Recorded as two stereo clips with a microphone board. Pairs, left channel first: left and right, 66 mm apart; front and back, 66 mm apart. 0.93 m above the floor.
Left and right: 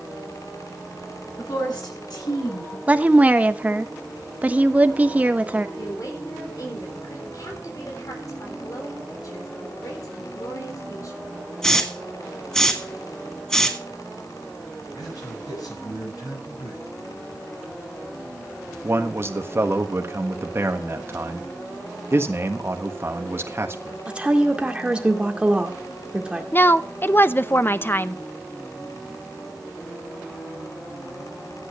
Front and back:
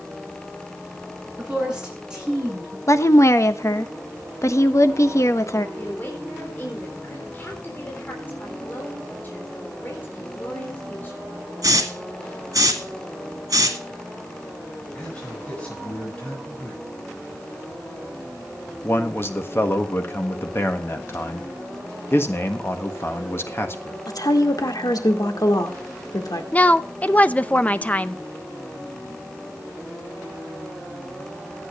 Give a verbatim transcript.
The forest teemed. Let him weary of her, but he would be here with her. The awakening of England captivated hearts by glowing pictures of a great and glorious nation. Perhaps I'll get somewhere in town. One was the fellow who had come with the Baron that time. His name, Otto found, was Caspar. I'll tell you about her as we walk along, replied. No, it was before my time.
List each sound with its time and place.
1.4 s a woman speaking: 105° left, 8 m
2.9 s a woman speaking: 25° right, 1.0 m
5.8 s a woman speaking: 60° left, 3.5 m
11.6 s a hiss: 170° left, 2 m
14.9 s a man speaking: 75° left, 8 m
18.8 s a man speaking: 45° right, 1.5 m
24.1 s a woman speaking: 15° right, 2.0 m
26.5 s a woman speaking: 55° left, 0.6 m